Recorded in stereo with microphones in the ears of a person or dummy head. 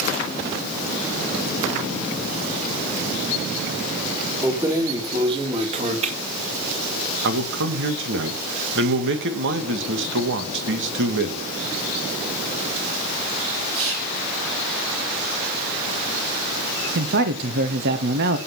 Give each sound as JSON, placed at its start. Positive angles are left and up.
{"t": 4.4, "sound": "keys jangling", "side_deg": -10, "distance_m": 1.9}
{"t": 7.2, "sound": "a man speaking", "side_deg": -70, "distance_m": 2.0}
{"t": 13.7, "sound": "whispering", "side_deg": -85, "distance_m": 7.5}
{"t": 16.9, "sound": "a man speaking", "side_deg": -55, "distance_m": 0.9}